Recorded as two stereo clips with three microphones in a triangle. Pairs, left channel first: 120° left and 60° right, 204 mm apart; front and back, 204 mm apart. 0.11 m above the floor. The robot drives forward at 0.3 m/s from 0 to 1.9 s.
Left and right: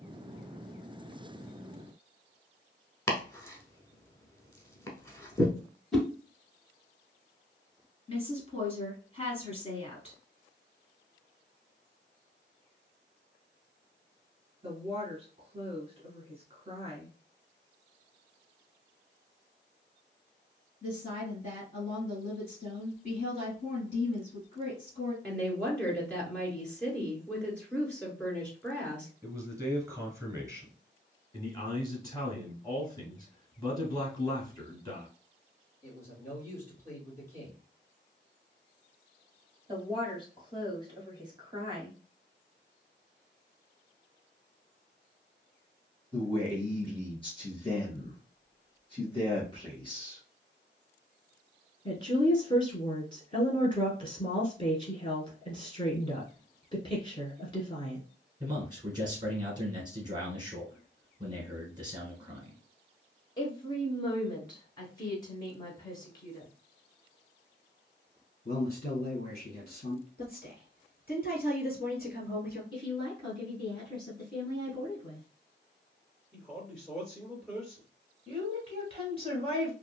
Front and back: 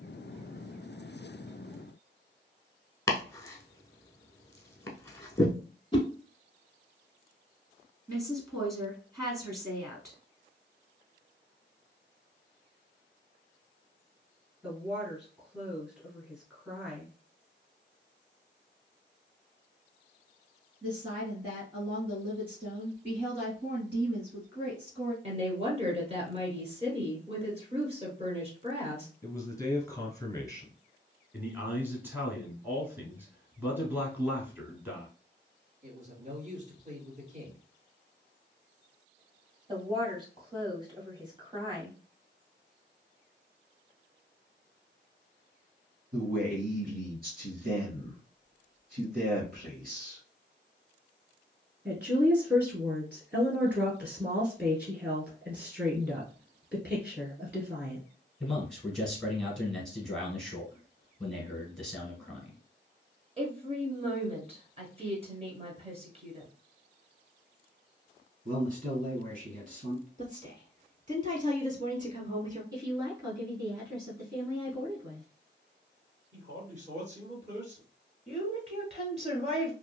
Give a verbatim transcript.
Missus Poyser has her say out. The waters closed over his cry. This side and that, along the livid stone, beheld I horned demons with great scorn. And they wondered at that mighty city, with its roofs of burnished brass. It was the day of confirmation. In the eyes of Talion, all things but a black laughter died. It was of no use to plead with the king. The waters closed over his cry. The way leads to them, to their place. At Julia's first words, Eleanor dropped the small spade she held and straightened up, the picture of defiance. The monks were just spreading out their nets to dry on the shore when they heard the sound of crying. Every moment I feared to meet my persecutor. Wilma still lay where she had sunk. But stay. Didn't I tell you this morning to come home with your... If you like, I'll give you the address of the family I boarded with. He hardly saw a single person. You let your tongue survive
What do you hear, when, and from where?
3.1 s chopping: 65° left, 0.8 m
5.9 s a whoosh: 30° left, 0.7 m
8.1 s a woman speaking: 130° left, 1.3 m
14.6 s a woman speaking: 95° right, 1.3 m
20.8 s a woman speaking: 140° left, 1.6 m
25.2 s a woman speaking: 160° right, 1.3 m
29.2 s a man speaking: 25° right, 1.1 m
31.3 s a man speaking: 120° left, 1.1 m
35.8 s a man speaking: 170° right, 2 m
39.7 s a woman speaking: 120° right, 1.7 m
46.1 s a man speaking: 175° left, 1.7 m
51.9 s a woman speaking: 110° left, 1.4 m
58.4 s a man speaking: 85° right, 1.5 m
63.4 s a woman speaking: 165° left, 1.2 m
68.5 s a man speaking: 145° left, 2 m
70.2 s a woman speaking: 140° left, 1.8 m
72.7 s a woman speaking: 140° left, 1.5 m
76.3 s a man speaking: 155° right, 1.9 m
78.3 s a woman speaking: 155° left, 1.4 m